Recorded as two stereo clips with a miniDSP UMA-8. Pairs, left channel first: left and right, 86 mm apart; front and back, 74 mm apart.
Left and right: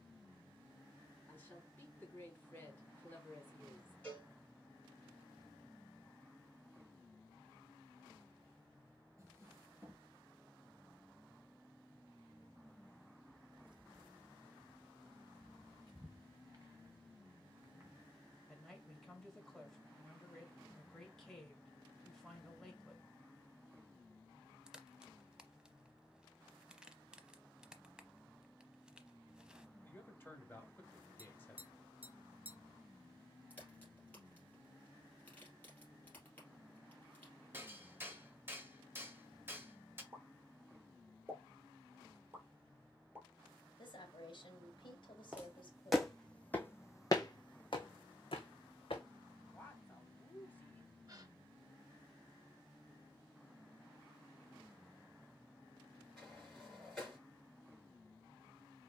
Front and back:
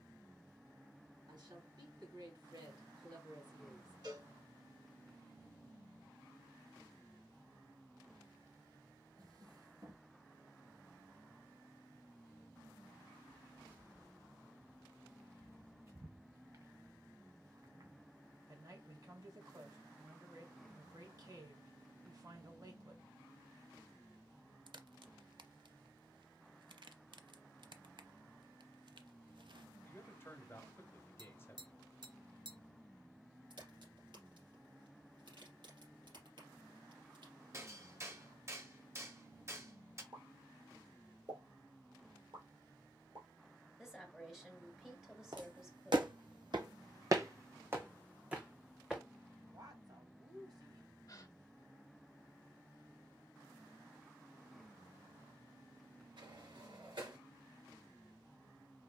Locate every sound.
1.3 s a woman speaking: 160° left, 4 m
4.0 s a cowbell: 165° left, 3 m
9.2 s a drawer: 150° right, 3 m
13.3 s footsteps: 55° right, 0.8 m; by 18.4 s 150° right, 2.5 m
18.5 s a man speaking: 175° left, 2.0 m
24.7 s a crack: 170° right, 0.7 m
29.8 s a man speaking: 40° left, 1.4 m
31.2 s tapping: 160° right, 0.6 m
33.5 s a crack: 165° left, 3 m
37.5 s hammering: 145° right, 1.2 m
40.1 s a pop: 155° right, 1.7 m
43.8 s a woman speaking: 95° left, 2 m
45.3 s footsteps: 165° right, 1.6 m; by 49.0 s 95° left, 2 m
49.5 s a woman speaking: 160° left, 1.8 m
51.1 s a gasp: 45° right, 0.8 m
56.2 s a sliding door: 175° left, 3.5 m